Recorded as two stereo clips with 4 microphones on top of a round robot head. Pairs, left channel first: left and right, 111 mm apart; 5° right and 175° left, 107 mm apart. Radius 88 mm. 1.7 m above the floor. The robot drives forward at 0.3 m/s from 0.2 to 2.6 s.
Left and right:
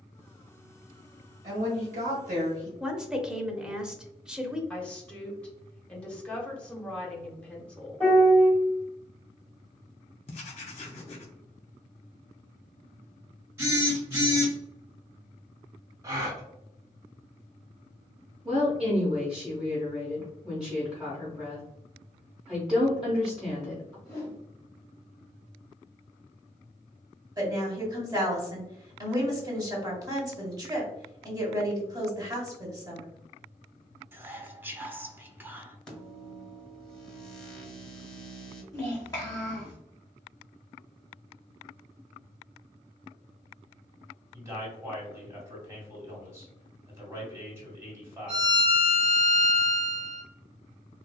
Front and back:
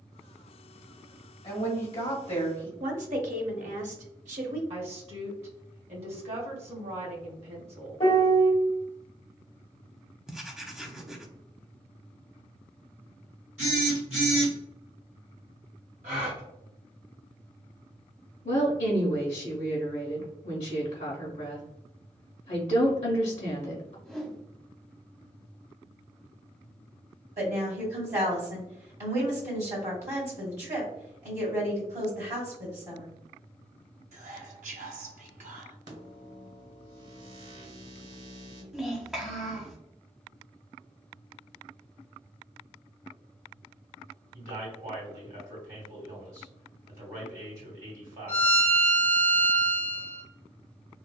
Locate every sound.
1.4 s a woman speaking: 50° right, 1.1 m; by 2.7 s 65° right, 0.9 m
2.8 s a woman speaking: 175° right, 0.7 m
4.7 s a woman speaking: 165° left, 1.1 m
8.0 s a piano: 5° left, 1.1 m
10.3 s writing: 95° left, 0.5 m
13.6 s a phone buzzing: 120° right, 1.7 m
16.0 s a gasp: 145° right, 0.8 m
18.4 s a woman speaking: 5° right, 0.7 m
24.1 s a whoosh: 75° left, 0.8 m
27.4 s a woman speaking: 145° right, 1.6 m
34.1 s whispering: 160° right, 0.7 m
35.9 s a microwave: 170° left, 1.7 m
38.7 s a child speaking: 95° left, 0.8 m
44.3 s a man speaking: 155° right, 1.9 m
48.3 s a violin: 50° right, 1.5 m